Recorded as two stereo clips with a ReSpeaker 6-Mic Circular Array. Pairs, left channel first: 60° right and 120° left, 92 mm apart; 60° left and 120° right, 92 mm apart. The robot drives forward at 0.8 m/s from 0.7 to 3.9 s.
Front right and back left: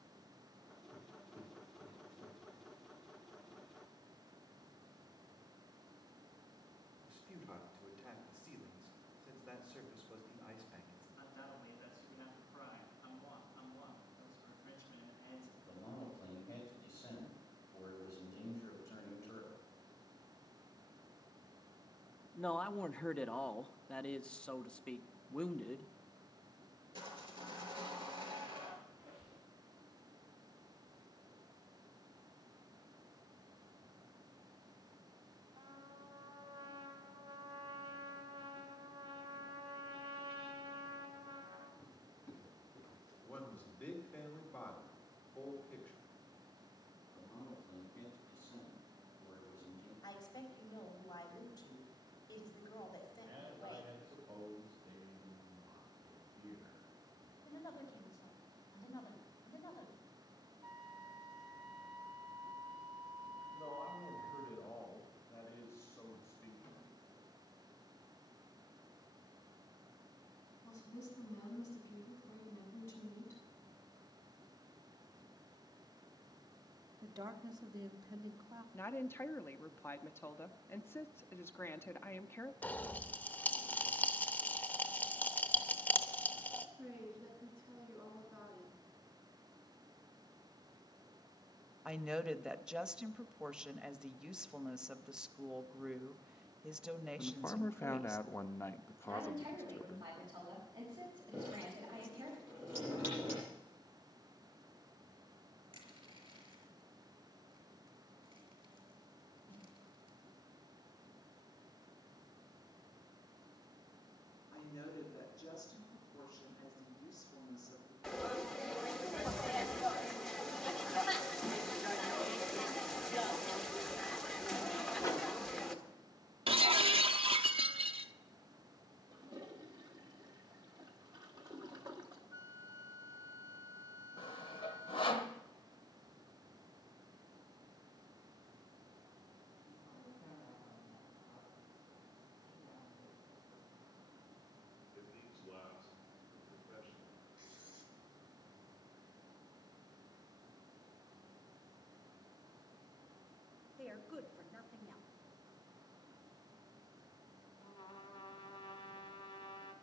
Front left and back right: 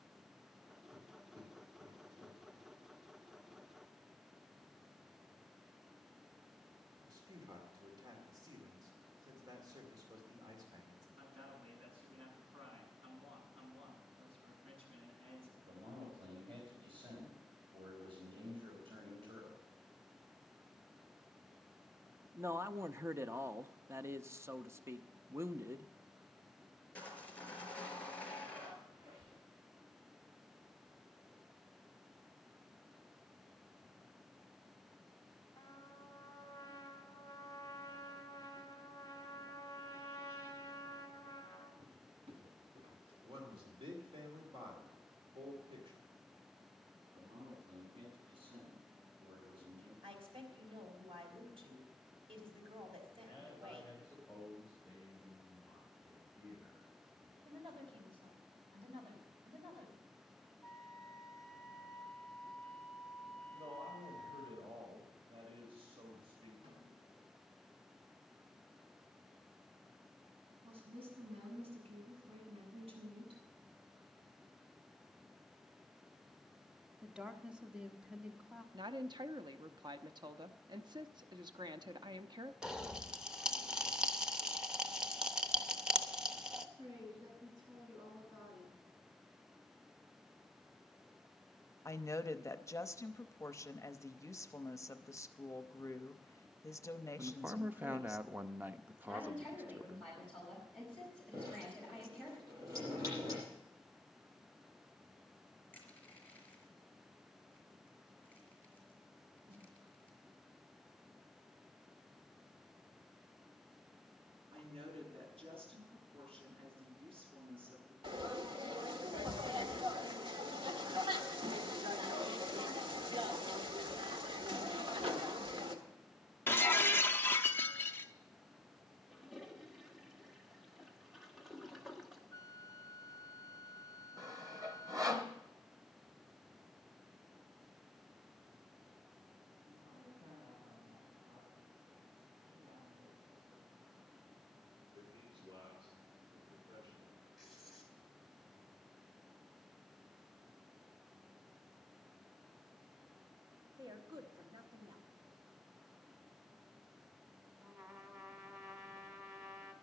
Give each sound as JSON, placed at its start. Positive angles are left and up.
{"t": 0.9, "sound": "footsteps", "azimuth_deg": -175, "distance_m": 5.0}
{"t": 7.0, "sound": "a man speaking", "azimuth_deg": -165, "distance_m": 2.0}
{"t": 11.2, "sound": "a man speaking", "azimuth_deg": -125, "distance_m": 7.5}
{"t": 15.6, "sound": "a man speaking", "azimuth_deg": -120, "distance_m": 4.0}
{"t": 22.3, "sound": "a man speaking", "azimuth_deg": -125, "distance_m": 0.5}
{"t": 26.9, "sound": "sawing", "azimuth_deg": 135, "distance_m": 3.5}
{"t": 28.9, "sound": "a squeak", "azimuth_deg": 175, "distance_m": 7.5}
{"t": 35.5, "sound": "a trumpet", "azimuth_deg": 115, "distance_m": 3.5}
{"t": 41.8, "sound": "footsteps", "azimuth_deg": -130, "distance_m": 9.5}
{"t": 43.2, "sound": "a man speaking", "azimuth_deg": -135, "distance_m": 2.5}
{"t": 47.1, "sound": "a man speaking", "azimuth_deg": -130, "distance_m": 7.0}
{"t": 50.0, "sound": "a woman speaking", "azimuth_deg": -105, "distance_m": 3.5}
{"t": 53.2, "sound": "a man speaking", "azimuth_deg": 160, "distance_m": 3.5}
{"t": 57.5, "sound": "a woman speaking", "azimuth_deg": -115, "distance_m": 4.0}
{"t": 60.6, "sound": "a flute", "azimuth_deg": 145, "distance_m": 1.8}
{"t": 63.5, "sound": "a man speaking", "azimuth_deg": -120, "distance_m": 2.5}
{"t": 66.6, "sound": "a snare drum", "azimuth_deg": -145, "distance_m": 7.5}
{"t": 70.6, "sound": "a woman speaking", "azimuth_deg": -125, "distance_m": 7.5}
{"t": 77.0, "sound": "a woman speaking", "azimuth_deg": 160, "distance_m": 1.1}
{"t": 78.7, "sound": "a woman speaking", "azimuth_deg": -115, "distance_m": 0.7}
{"t": 82.6, "sound": "a pop", "azimuth_deg": -55, "distance_m": 0.8}
{"t": 86.8, "sound": "a woman speaking", "azimuth_deg": -170, "distance_m": 9.5}
{"t": 91.8, "sound": "a woman speaking", "azimuth_deg": 45, "distance_m": 0.7}
{"t": 97.2, "sound": "a man speaking", "azimuth_deg": -75, "distance_m": 0.5}
{"t": 99.0, "sound": "a woman speaking", "azimuth_deg": 160, "distance_m": 5.0}
{"t": 101.3, "sound": "dripping", "azimuth_deg": -175, "distance_m": 9.5}
{"t": 105.7, "sound": "crushing", "azimuth_deg": 130, "distance_m": 5.0}
{"t": 109.5, "sound": "a snare drum", "azimuth_deg": -130, "distance_m": 1.4}
{"t": 114.5, "sound": "a woman speaking", "azimuth_deg": -115, "distance_m": 7.0}
{"t": 118.0, "sound": "frying", "azimuth_deg": -145, "distance_m": 1.5}
{"t": 125.0, "sound": "a microwave", "azimuth_deg": -110, "distance_m": 1.5}
{"t": 126.5, "sound": "breaking glass", "azimuth_deg": 125, "distance_m": 0.6}
{"t": 129.1, "sound": "a toilet flushing", "azimuth_deg": 150, "distance_m": 1.3}
{"t": 132.3, "sound": "a flute", "azimuth_deg": 105, "distance_m": 1.6}
{"t": 134.2, "sound": "sawing", "azimuth_deg": -70, "distance_m": 1.4}
{"t": 139.6, "sound": "a man speaking", "azimuth_deg": -120, "distance_m": 7.0}
{"t": 144.9, "sound": "a man speaking", "azimuth_deg": -150, "distance_m": 9.5}
{"t": 147.4, "sound": "writing", "azimuth_deg": 150, "distance_m": 3.0}
{"t": 153.8, "sound": "a woman speaking", "azimuth_deg": -160, "distance_m": 1.7}
{"t": 157.6, "sound": "a trumpet", "azimuth_deg": -60, "distance_m": 1.5}